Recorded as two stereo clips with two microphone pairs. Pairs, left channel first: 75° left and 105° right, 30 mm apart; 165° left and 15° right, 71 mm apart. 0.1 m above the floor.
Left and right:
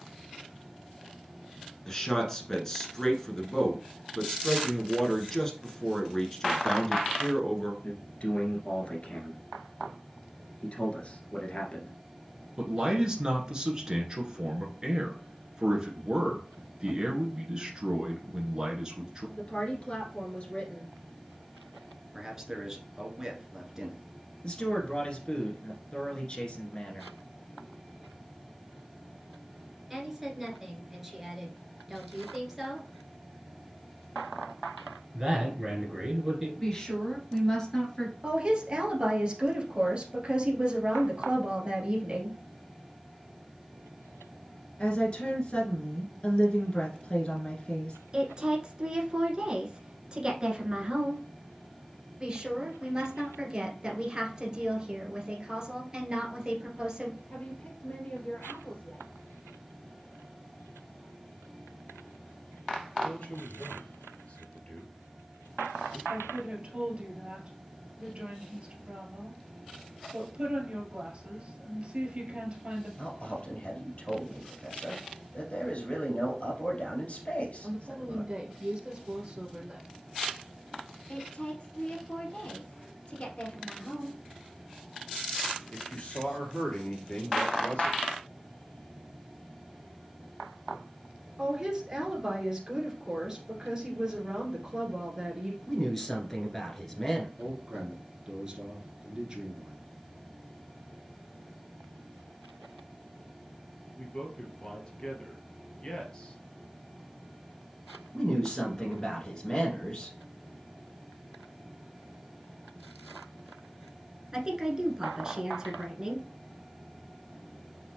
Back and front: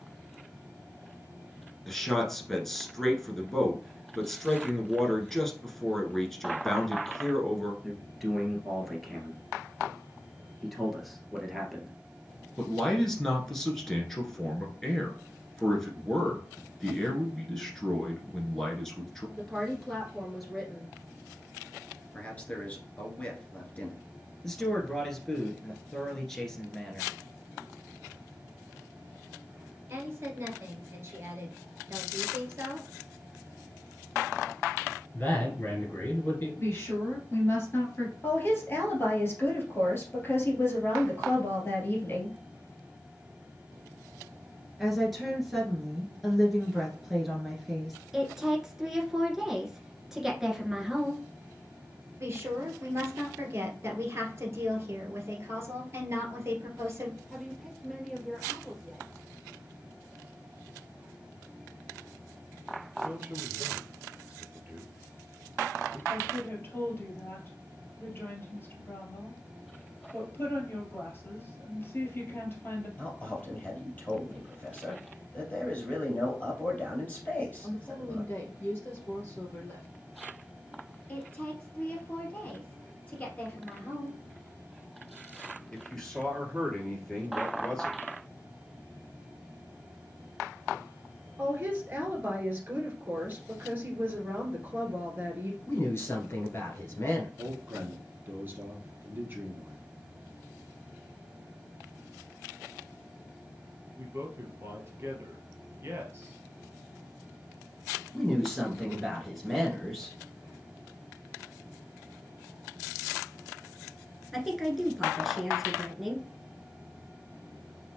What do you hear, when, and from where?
1.9 s a man speaking: 95° left, 1.1 m
7.8 s a man speaking: 75° left, 1.6 m
12.6 s a man speaking: 120° right, 1.3 m
19.4 s a woman speaking: 80° left, 2 m
22.1 s a man speaking: 155° right, 1.3 m
24.4 s a man speaking: 90° left, 1.5 m
29.9 s a woman speaking: 25° right, 1.7 m
35.1 s a man speaking: 175° left, 2.0 m
36.6 s a woman speaking: 145° left, 1.8 m
38.2 s a woman speaking: 145° right, 1.9 m
44.8 s a woman speaking: 75° left, 1.4 m
48.1 s a woman speaking: 90° right, 1.3 m
52.2 s a woman speaking: 45° right, 1.6 m
57.3 s a woman speaking: 75° left, 2 m
63.0 s a man speaking: 45° left, 2.5 m
66.1 s a woman speaking: 140° right, 1.9 m
73.0 s a man speaking: 100° left, 2.5 m
77.6 s a woman speaking: 160° right, 1.6 m
81.1 s a woman speaking: 105° left, 1.8 m
85.7 s a man speaking: 90° left, 2 m
91.4 s a woman speaking: 55° right, 1.9 m
95.7 s a woman speaking: 150° left, 1.6 m
97.4 s a man speaking: 55° right, 1.5 m
104.0 s a man speaking: 20° left, 2.0 m
108.1 s a woman speaking: 80° left, 1.7 m
114.3 s a woman speaking: 100° right, 1.1 m